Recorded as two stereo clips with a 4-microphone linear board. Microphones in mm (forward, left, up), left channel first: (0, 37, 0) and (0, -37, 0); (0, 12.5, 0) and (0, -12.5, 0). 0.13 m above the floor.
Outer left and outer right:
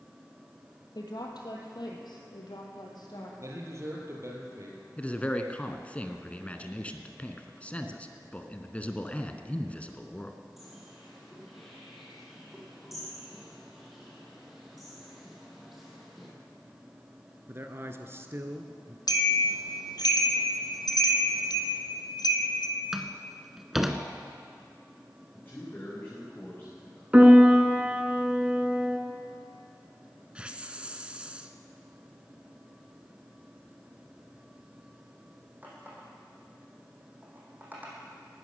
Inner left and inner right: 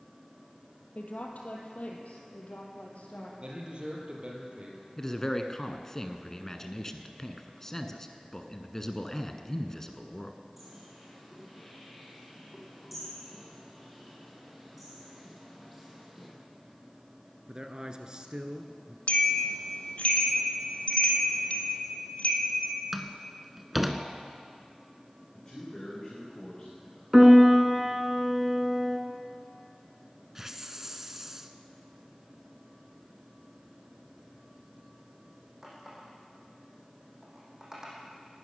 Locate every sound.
0.9 s a woman speaking: 65° left (ahead or behind), 3 m
3.4 s a man speaking: 40° right (ahead or behind), 3.5 m
5.0 s a man speaking: 20° left (ahead or behind), 1.0 m
10.6 s a bird: centre (ahead or behind), 3.5 m
17.5 s a man speaking: 35° right (ahead or behind), 1.4 m
19.1 s a bell: 65° left (ahead or behind), 1.2 m
22.9 s a door slam: 5° right (ahead or behind), 1.0 m
25.3 s a man speaking: 30° left (ahead or behind), 8 m
27.1 s a piano: 15° right (ahead or behind), 1.3 m
30.4 s a hiss: 15° right (ahead or behind), 0.8 m
35.6 s a running tap: 25° right (ahead or behind), 4 m